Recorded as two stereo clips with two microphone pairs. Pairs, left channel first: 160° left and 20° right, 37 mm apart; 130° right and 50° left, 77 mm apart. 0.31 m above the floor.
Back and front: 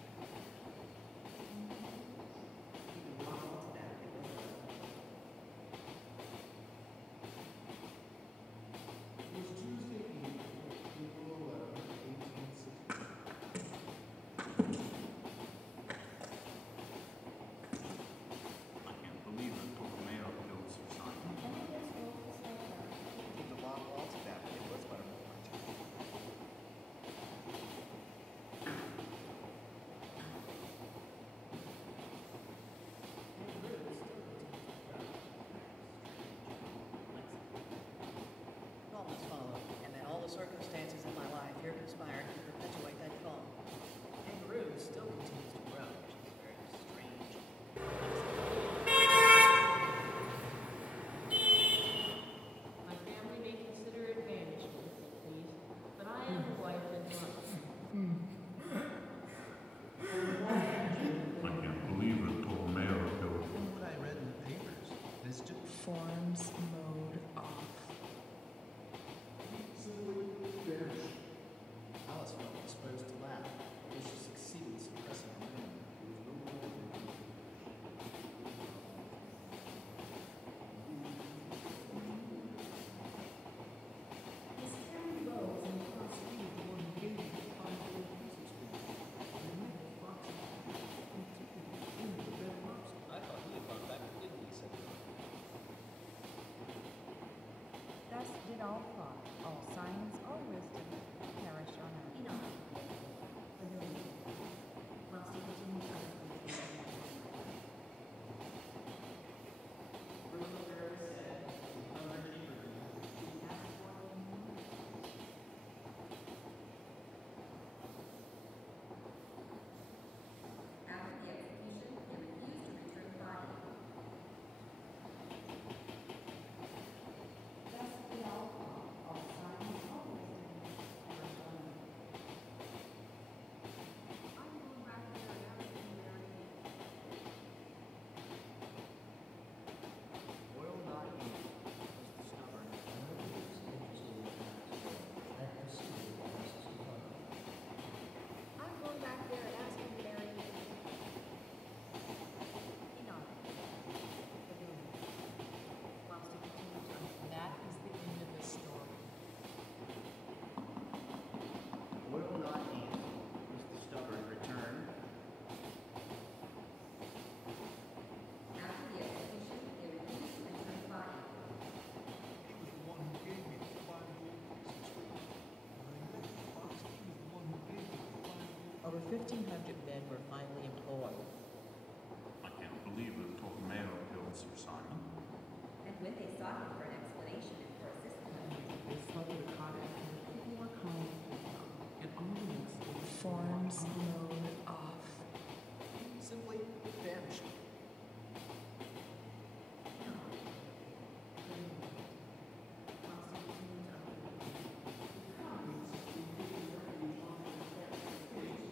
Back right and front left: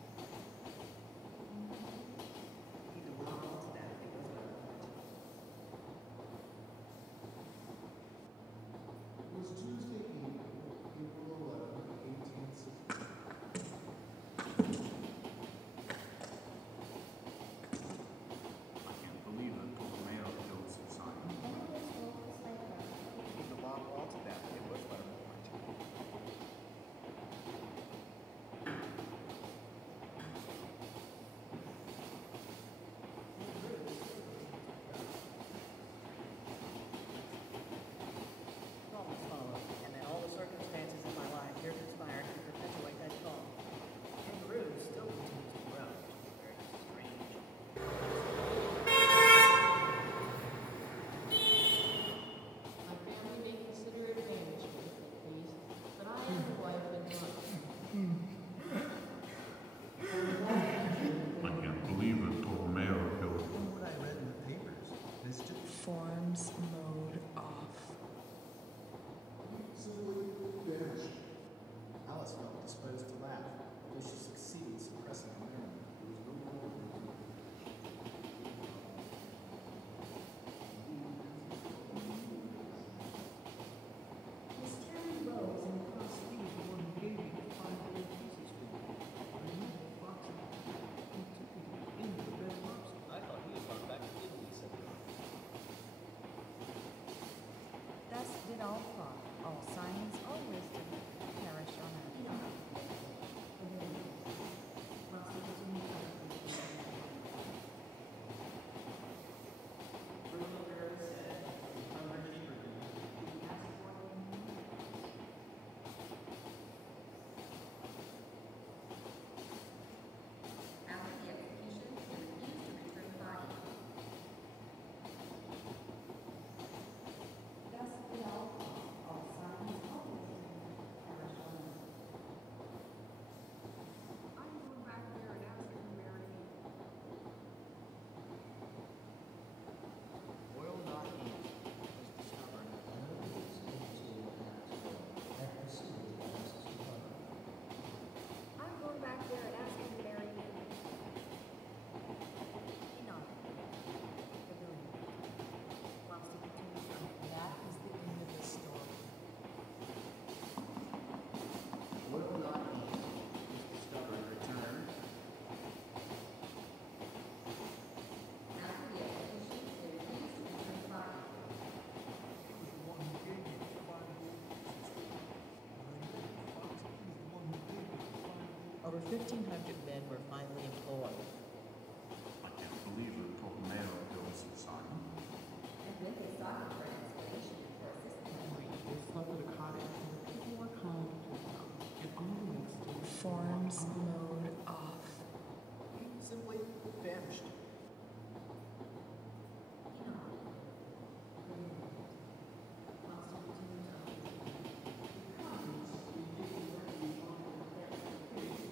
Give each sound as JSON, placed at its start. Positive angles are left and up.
{"t": 1.5, "sound": "a woman speaking", "azimuth_deg": 50, "distance_m": 5.5}
{"t": 2.9, "sound": "a woman speaking", "azimuth_deg": -35, "distance_m": 4.0}
{"t": 9.2, "sound": "a man speaking", "azimuth_deg": 85, "distance_m": 6.5}
{"t": 12.9, "sound": "a thud", "azimuth_deg": -40, "distance_m": 2.5}
{"t": 18.9, "sound": "a man speaking", "azimuth_deg": 100, "distance_m": 2.0}
{"t": 21.4, "sound": "a woman speaking", "azimuth_deg": -15, "distance_m": 4.5}
{"t": 23.3, "sound": "a woman speaking", "azimuth_deg": -105, "distance_m": 1.2}
{"t": 28.6, "sound": "a man speaking", "azimuth_deg": 165, "distance_m": 2.0}
{"t": 33.4, "sound": "a man speaking", "azimuth_deg": -20, "distance_m": 3.5}
{"t": 38.9, "sound": "a man speaking", "azimuth_deg": -105, "distance_m": 1.1}
{"t": 44.2, "sound": "a man speaking", "azimuth_deg": -80, "distance_m": 1.7}
{"t": 47.8, "sound": "a car horn", "azimuth_deg": -55, "distance_m": 3.0}
{"t": 52.9, "sound": "a woman speaking", "azimuth_deg": 15, "distance_m": 3.0}
{"t": 56.3, "sound": "crying", "azimuth_deg": -25, "distance_m": 2.5}
{"t": 60.1, "sound": "a woman speaking", "azimuth_deg": 115, "distance_m": 7.5}
{"t": 61.4, "sound": "a man speaking", "azimuth_deg": 135, "distance_m": 3.5}
{"t": 63.5, "sound": "a man speaking", "azimuth_deg": -95, "distance_m": 1.8}
{"t": 65.7, "sound": "a woman speaking", "azimuth_deg": 140, "distance_m": 0.9}
{"t": 69.4, "sound": "a woman speaking", "azimuth_deg": 60, "distance_m": 4.0}
{"t": 72.1, "sound": "a man speaking", "azimuth_deg": 90, "distance_m": 2.5}
{"t": 76.0, "sound": "a man speaking", "azimuth_deg": -35, "distance_m": 4.0}
{"t": 81.9, "sound": "a woman speaking", "azimuth_deg": 85, "distance_m": 2.0}
{"t": 84.6, "sound": "a woman speaking", "azimuth_deg": 130, "distance_m": 4.0}
{"t": 86.3, "sound": "a man speaking", "azimuth_deg": -20, "distance_m": 3.0}
{"t": 93.1, "sound": "a man speaking", "azimuth_deg": 180, "distance_m": 1.7}
{"t": 98.1, "sound": "a woman speaking", "azimuth_deg": -40, "distance_m": 1.0}
{"t": 102.1, "sound": "a woman speaking", "azimuth_deg": 50, "distance_m": 4.5}
{"t": 106.5, "sound": "tearing paper", "azimuth_deg": 45, "distance_m": 6.0}
{"t": 110.3, "sound": "a man speaking", "azimuth_deg": 120, "distance_m": 3.0}
{"t": 114.1, "sound": "a woman speaking", "azimuth_deg": -15, "distance_m": 1.7}
{"t": 120.9, "sound": "a woman speaking", "azimuth_deg": 130, "distance_m": 4.5}
{"t": 127.7, "sound": "a woman speaking", "azimuth_deg": 115, "distance_m": 6.5}
{"t": 134.4, "sound": "a woman speaking", "azimuth_deg": 120, "distance_m": 2.5}
{"t": 140.5, "sound": "a man speaking", "azimuth_deg": -25, "distance_m": 2.0}
{"t": 142.9, "sound": "a man speaking", "azimuth_deg": 5, "distance_m": 6.5}
{"t": 148.6, "sound": "a woman speaking", "azimuth_deg": -140, "distance_m": 1.4}
{"t": 152.9, "sound": "a woman speaking", "azimuth_deg": 180, "distance_m": 1.2}
{"t": 157.3, "sound": "a woman speaking", "azimuth_deg": -125, "distance_m": 1.2}
{"t": 160.6, "sound": "tapping", "azimuth_deg": -30, "distance_m": 1.4}
{"t": 162.1, "sound": "a man speaking", "azimuth_deg": 35, "distance_m": 3.0}
{"t": 168.6, "sound": "a woman speaking", "azimuth_deg": 90, "distance_m": 5.0}
{"t": 172.5, "sound": "a man speaking", "azimuth_deg": -145, "distance_m": 1.1}
{"t": 176.9, "sound": "a man speaking", "azimuth_deg": 55, "distance_m": 1.7}
{"t": 178.8, "sound": "a woman speaking", "azimuth_deg": 130, "distance_m": 0.9}
{"t": 182.4, "sound": "a man speaking", "azimuth_deg": 80, "distance_m": 2.0}
{"t": 185.8, "sound": "a woman speaking", "azimuth_deg": 85, "distance_m": 4.5}
{"t": 188.3, "sound": "a woman speaking", "azimuth_deg": -15, "distance_m": 2.5}
{"t": 193.0, "sound": "a woman speaking", "azimuth_deg": 130, "distance_m": 1.0}
{"t": 195.9, "sound": "a woman speaking", "azimuth_deg": -80, "distance_m": 1.6}
{"t": 199.9, "sound": "a woman speaking", "azimuth_deg": 55, "distance_m": 5.0}
{"t": 205.1, "sound": "a man speaking", "azimuth_deg": 105, "distance_m": 7.0}